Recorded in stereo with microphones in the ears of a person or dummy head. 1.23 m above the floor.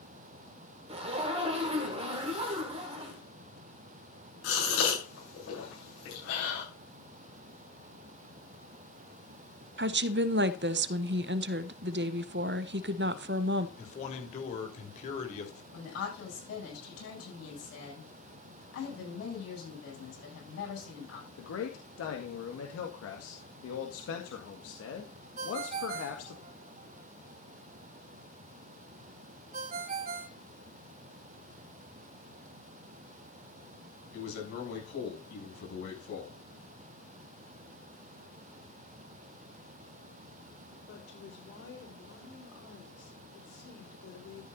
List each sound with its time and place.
0.9 s a zipper: 35° right (ahead or behind), 1.6 m
4.4 s a gasp: 85° left, 8.5 m
9.8 s a woman speaking: 50° right (ahead or behind), 0.7 m
13.8 s a man speaking: 50° left (ahead or behind), 3.5 m
15.7 s a woman speaking: 85° left, 10 m
21.4 s a man speaking: 80° left, 1.8 m
25.4 s a ringtone: 40° right (ahead or behind), 0.7 m
34.1 s a man speaking: 75° left (ahead or behind), 8 m
40.9 s a woman speaking: 55° left (ahead or behind), 4.5 m